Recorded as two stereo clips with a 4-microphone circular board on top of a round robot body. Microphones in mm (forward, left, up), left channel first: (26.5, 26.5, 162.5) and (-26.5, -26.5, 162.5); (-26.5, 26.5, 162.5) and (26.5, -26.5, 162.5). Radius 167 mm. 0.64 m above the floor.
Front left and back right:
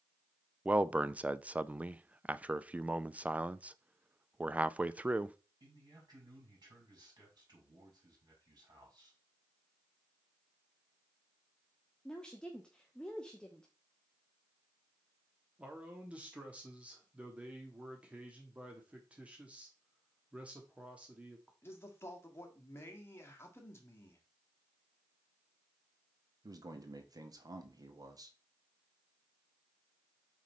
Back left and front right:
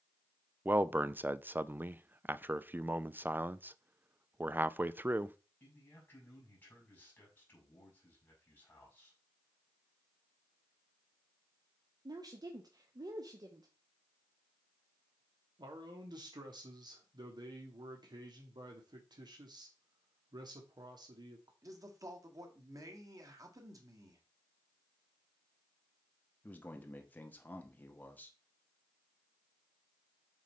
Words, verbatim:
"Well," Burns said suddenly, after a few moments' silence, "we're halfway through." In the afternoon he turned his steps towards his nephew's house. "No, she didn't. Really she didn't." "Our own distresses, though they were occasioned by the fictitious reciprocity of..." "It is the thought of what may happen to me." He was going to make things hum, he was.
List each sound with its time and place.
0.7 s a man speaking: 80° right, 0.5 m
5.6 s a man speaking: 165° right, 4.5 m
12.1 s a woman speaking: 30° right, 1.0 m
15.6 s a man speaking: 60° right, 1.3 m
21.6 s a man speaking: 10° right, 1.9 m
26.4 s a man speaking: 160° right, 1.2 m